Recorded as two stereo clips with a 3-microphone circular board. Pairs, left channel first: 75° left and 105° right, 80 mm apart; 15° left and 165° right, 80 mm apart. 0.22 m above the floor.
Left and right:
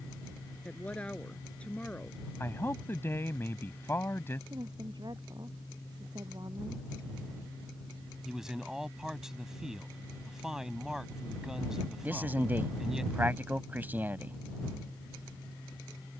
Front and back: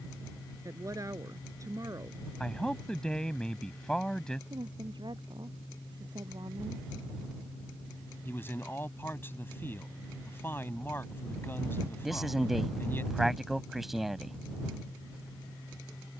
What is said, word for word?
At what hour? Tomorrow. I hope the day may be far dis- It has been dreadful, he said wanly. He was in all parts of the field, a fine mark for the guns of the foe. This is indeed and yet practical Christianity.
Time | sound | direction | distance
0.7 | a woman speaking | 150° left | ?
2.4 | a man speaking | 85° left | ?
4.5 | a woman speaking | 140° right | ?
8.2 | a man speaking | 25° right | ?
12.0 | a man speaking | 80° right | ?